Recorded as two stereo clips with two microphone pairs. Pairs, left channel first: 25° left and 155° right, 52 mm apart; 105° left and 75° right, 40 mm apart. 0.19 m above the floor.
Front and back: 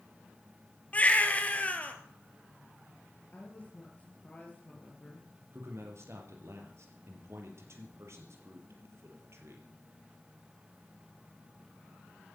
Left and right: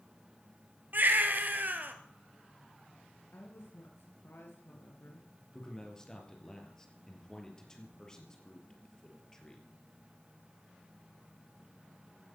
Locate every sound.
0.9 s a baby crying: 35° right, 2 m
3.3 s a woman speaking: 85° left, 4 m
5.5 s a man speaking: 175° left, 4.5 m